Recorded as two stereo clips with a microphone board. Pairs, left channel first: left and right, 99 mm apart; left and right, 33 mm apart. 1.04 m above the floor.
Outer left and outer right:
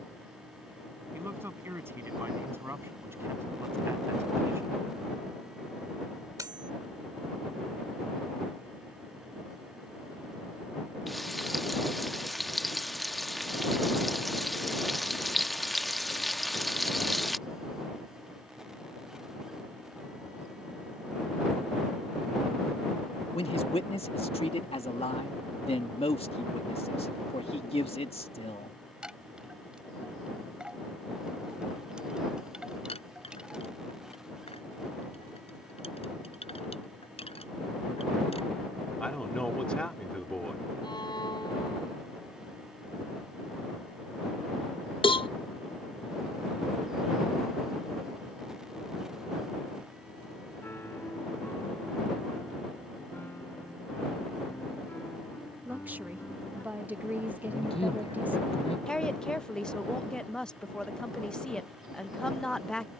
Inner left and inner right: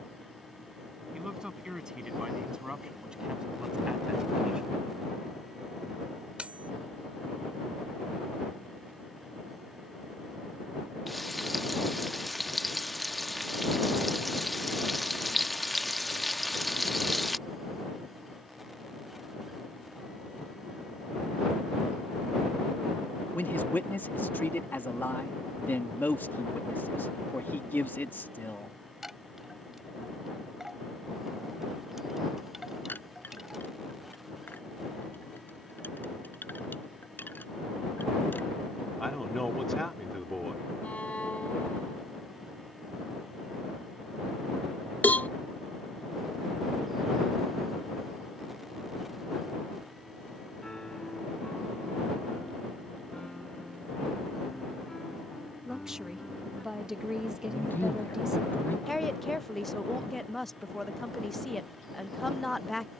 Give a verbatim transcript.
He looked up, irritated by the interruption, which kept him from at destination. When his witness is treated as a lie, then most he witnesses, for he gives it still. I don't know what's happening to the boy. Luxury, by degrees getting the better of decent. Carry it carefully so it won't get mussed before the company see it, and come not back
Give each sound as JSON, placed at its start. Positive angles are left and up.
{"t": 1.1, "sound": "a man speaking", "side_deg": -25}
{"t": 6.4, "sound": "cutlery clinking", "side_deg": -35}
{"t": 11.1, "sound": "frying", "side_deg": 0}
{"t": 23.3, "sound": "a man speaking", "side_deg": 75}
{"t": 29.0, "sound": "a chime", "side_deg": -10}
{"t": 32.9, "sound": "a chime", "side_deg": 80}
{"t": 39.0, "sound": "a man speaking", "side_deg": 10}
{"t": 40.8, "sound": "a violin", "side_deg": 45}
{"t": 45.0, "sound": "a cowbell", "side_deg": 60}
{"t": 50.6, "sound": "a piano", "side_deg": 25}
{"t": 55.6, "sound": "a woman speaking", "side_deg": -15}
{"t": 57.5, "sound": "a man speaking", "side_deg": 75}
{"t": 58.9, "sound": "a woman speaking", "side_deg": 5}